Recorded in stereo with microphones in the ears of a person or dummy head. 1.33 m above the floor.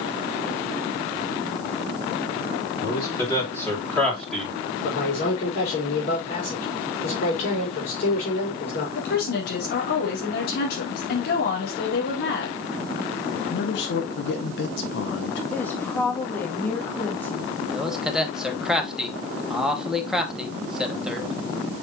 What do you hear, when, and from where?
2.8 s a man speaking: 30° left (ahead or behind), 3 m; by 4.6 s centre (ahead or behind), 3 m
4.8 s a man speaking: 50° left (ahead or behind), 4.5 m
8.9 s a woman speaking: 70° left (ahead or behind), 3 m
13.5 s a man speaking: 75° left (ahead or behind), 1.5 m
15.5 s a woman speaking: 10° left (ahead or behind), 2 m
17.7 s a man speaking: 5° right (ahead or behind), 1.7 m